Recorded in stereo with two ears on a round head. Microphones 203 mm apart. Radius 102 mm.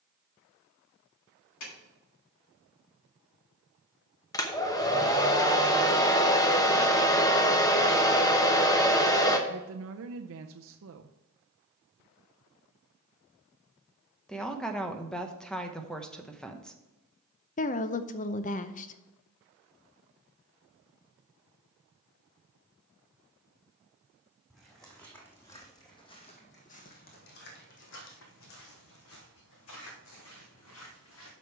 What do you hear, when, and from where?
1.6 s a clap: 85° left, 4.5 m
4.3 s a hair dryer: 15° left (ahead or behind), 0.8 m
9.5 s a woman speaking: 60° right (ahead or behind), 0.6 m
14.3 s a woman speaking: 5° left (ahead or behind), 0.8 m
17.6 s a woman speaking: 35° left (ahead or behind), 0.6 m
24.5 s footsteps: centre (ahead or behind), 3 m; by 31.3 s 70° left (ahead or behind), 4.5 m